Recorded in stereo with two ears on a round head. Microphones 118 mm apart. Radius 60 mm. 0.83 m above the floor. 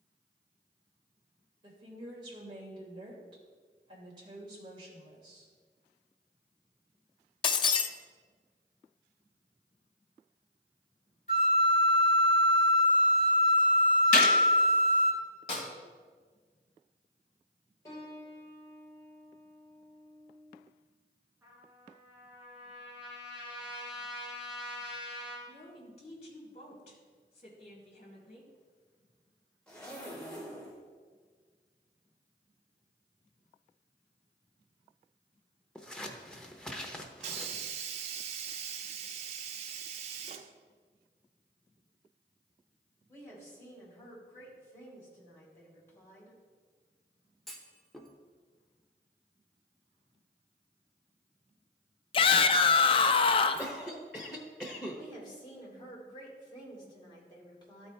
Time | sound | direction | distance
1.6 | a woman speaking | 35° right (ahead or behind) | 2.5 m
7.4 | breaking glass | 40° left (ahead or behind) | 0.5 m
11.3 | a flute | 50° left (ahead or behind) | 1.5 m
14.1 | a gunshot | 60° left (ahead or behind) | 1.6 m
15.5 | a snare drum | 40° left (ahead or behind) | 2 m
17.9 | a piano | 25° left (ahead or behind) | 4 m
21.4 | a trumpet | 10° right (ahead or behind) | 3 m
25.5 | a woman speaking | 50° left (ahead or behind) | 2.5 m
29.7 | a zipper | 5° left (ahead or behind) | 1.9 m
35.8 | scissors | 5° left (ahead or behind) | 0.8 m
37.2 | a hiss | 50° right (ahead or behind) | 0.5 m
43.1 | a woman speaking | 20° left (ahead or behind) | 3 m
47.5 | a clunk | centre (ahead or behind) | 0.8 m
52.1 | a shout | 40° left (ahead or behind) | 0.5 m
53.6 | a cough | 10° left (ahead or behind) | 1.1 m
55.0 | a woman speaking | 30° left (ahead or behind) | 2.5 m